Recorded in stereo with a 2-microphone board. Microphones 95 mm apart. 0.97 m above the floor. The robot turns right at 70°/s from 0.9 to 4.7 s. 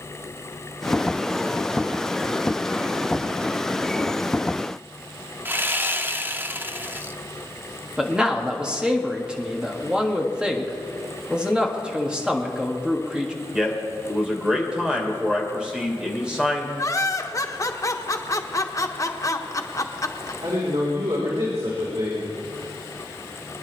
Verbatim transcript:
But now that was savory to me that one would think was enough to turn the stomach of a brute creature. Yet it was a great time before I perceived any sign. I didn't know you ever did such a thing.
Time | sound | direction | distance
5.5 | sawing | 20° right (ahead or behind) | 0.6 m
8.0 | a man speaking | 10° right (ahead or behind) | 1.8 m
13.5 | a man speaking | 10° right (ahead or behind) | 3 m
16.8 | laughter | 35° left (ahead or behind) | 1.1 m
20.4 | a man speaking | 80° right | 4 m